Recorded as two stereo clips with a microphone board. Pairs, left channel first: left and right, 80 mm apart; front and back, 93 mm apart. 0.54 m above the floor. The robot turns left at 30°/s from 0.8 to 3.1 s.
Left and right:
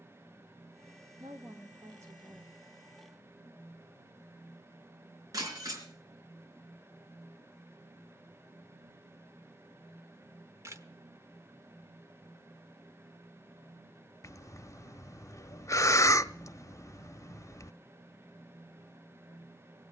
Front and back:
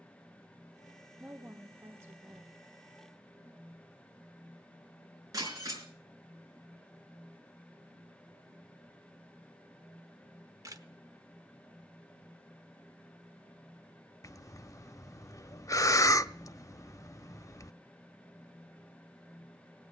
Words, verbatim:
No one replied to her.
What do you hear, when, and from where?
1.2 s a woman speaking: 105° right, 1.2 m; by 2.6 s 145° right, 1.2 m
5.3 s breaking glass: 130° right, 4 m
10.2 s a camera shutter: 135° right, 1.2 m
14.2 s breathing: 45° left, 0.6 m